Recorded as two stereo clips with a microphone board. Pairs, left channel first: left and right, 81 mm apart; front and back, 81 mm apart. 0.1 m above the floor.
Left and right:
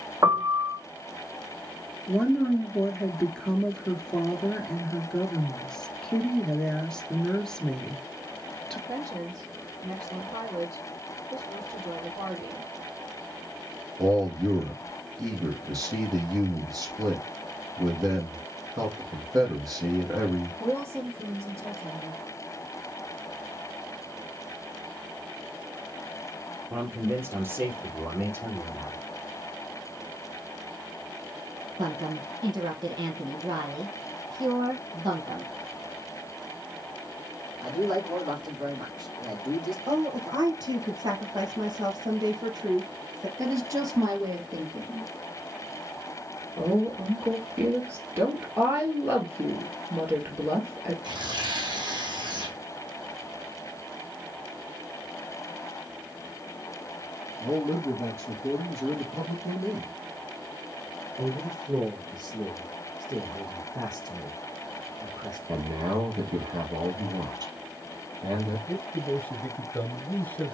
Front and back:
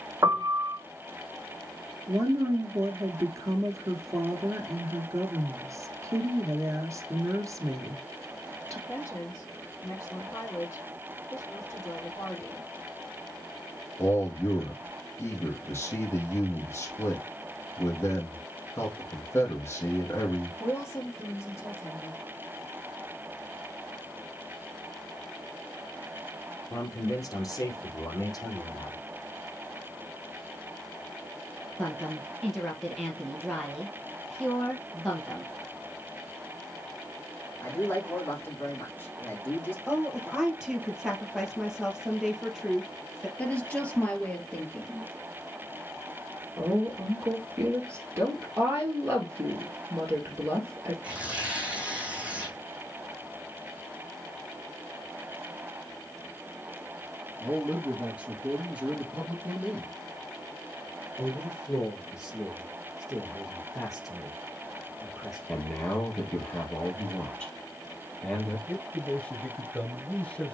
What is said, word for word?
Wondering what had become of her father and her governess, Kitty had asked the nursemaid. Pensions, an excellent college, was forced to join the party. All Europe, eager to see the Union split, would then help the Confederacy in every... We'll send friends until Canada. Well, I'm convinced I'm safe with you. I may tell you that. Bunkum, interrupted Anthony dryly. Pure bunkum. I do like Lord Lufton very much, and I do just... Oh, if I too could sacrifice myself someday for truth, but that is just my way of thinking. Oh, Uncle Felix, don't I love you, muttered Bluff. I... All LibriVox recordings are in the public domain. Over the floor he slid, still holding fast to me. And now that you have all you want, and that if the Bolsheviki come, we shall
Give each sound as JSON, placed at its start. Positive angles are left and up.
{"t": 0.2, "sound": "a piano", "azimuth_deg": -135, "distance_m": 1.7}
{"t": 2.1, "sound": "a woman speaking", "azimuth_deg": 165, "distance_m": 1.4}
{"t": 8.9, "sound": "a woman speaking", "azimuth_deg": -55, "distance_m": 4.0}
{"t": 14.0, "sound": "a man speaking", "azimuth_deg": -60, "distance_m": 3.0}
{"t": 20.6, "sound": "a woman speaking", "azimuth_deg": -45, "distance_m": 2.5}
{"t": 26.7, "sound": "a man speaking", "azimuth_deg": -35, "distance_m": 3.5}
{"t": 31.8, "sound": "a woman speaking", "azimuth_deg": -95, "distance_m": 2.5}
{"t": 37.6, "sound": "a man speaking", "azimuth_deg": -65, "distance_m": 4.0}
{"t": 39.9, "sound": "a woman speaking", "azimuth_deg": -100, "distance_m": 2.0}
{"t": 43.4, "sound": "a woman speaking", "azimuth_deg": -70, "distance_m": 2.5}
{"t": 46.6, "sound": "a woman speaking", "azimuth_deg": -135, "distance_m": 2.0}
{"t": 51.0, "sound": "tearing paper", "azimuth_deg": -105, "distance_m": 2.5}
{"t": 57.4, "sound": "a man speaking", "azimuth_deg": -115, "distance_m": 2.0}
{"t": 61.2, "sound": "a man speaking", "azimuth_deg": -90, "distance_m": 3.0}
{"t": 65.5, "sound": "a man speaking", "azimuth_deg": -80, "distance_m": 2.5}
{"t": 68.7, "sound": "a man speaking", "azimuth_deg": 50, "distance_m": 1.2}